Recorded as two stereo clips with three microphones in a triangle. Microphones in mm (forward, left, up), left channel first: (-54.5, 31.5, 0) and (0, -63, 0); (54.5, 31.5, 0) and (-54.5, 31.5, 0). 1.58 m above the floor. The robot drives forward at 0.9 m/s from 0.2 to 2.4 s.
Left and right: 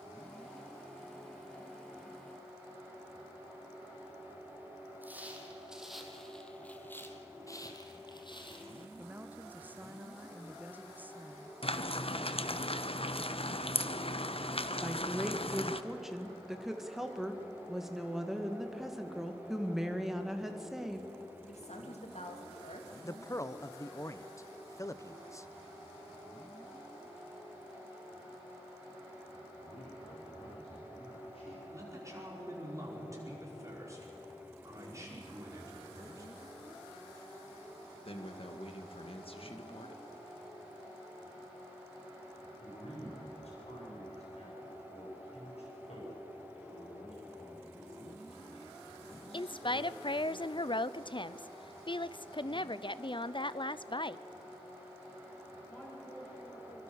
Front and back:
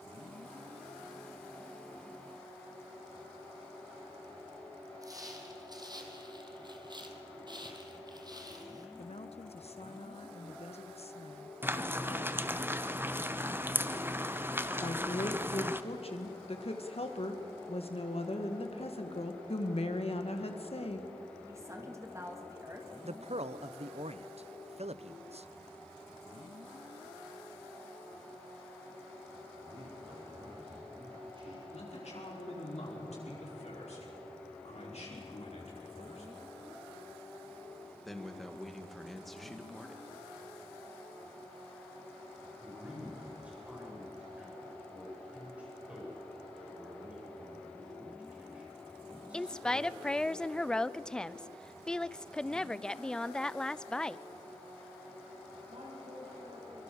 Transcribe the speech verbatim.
The mountains of Sinai and the desert of Sin. By great good fortune, the cook's helper was no other than the peasant girl whom Mariana had saved. We sunk into the bowels of the earth. The pearl of the Orient, Philippines. Let the child with the mount be the first, cried she who lived first. Then, without waiting for an answer, she departed. In spite of prayers and heroic attempts, Felix could never get beyond that last bite.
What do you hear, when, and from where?
5.0 s footsteps: 130° right, 3 m; by 8.9 s 135° left, 2.5 m
9.0 s a woman speaking: 15° left, 0.9 m
11.6 s frying: 115° left, 0.8 m
14.8 s a woman speaking: 25° left, 1.9 m
21.4 s a woman speaking: 115° left, 2.5 m
23.0 s a man speaking: 175° right, 0.7 m
29.6 s a man speaking: 145° left, 3.5 m
31.7 s a man speaking: straight ahead, 5.5 m
38.0 s a man speaking: 90° left, 1.9 m
42.6 s a man speaking: 100° left, 7.5 m
49.3 s a woman speaking: 85° left, 0.5 m
55.7 s a woman speaking: 165° right, 8 m